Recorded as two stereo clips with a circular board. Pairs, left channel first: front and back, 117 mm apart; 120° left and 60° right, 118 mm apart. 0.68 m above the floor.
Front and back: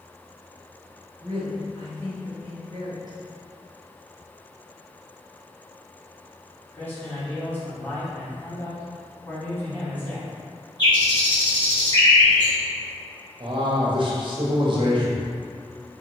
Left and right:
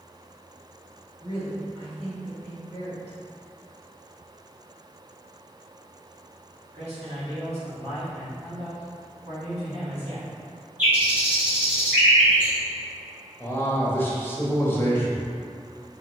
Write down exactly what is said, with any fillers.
Really, I think the imperative. Christian ideals of life and conduct were new to him as yet. Ah, this civilization.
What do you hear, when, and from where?
1.2 s a woman speaking: 75° right, 1.3 m; by 3.2 s 50° right, 2.5 m
6.7 s a man speaking: 75° right, 1.2 m
10.8 s a bird: 10° left, 1.5 m
13.4 s a man speaking: straight behind, 0.6 m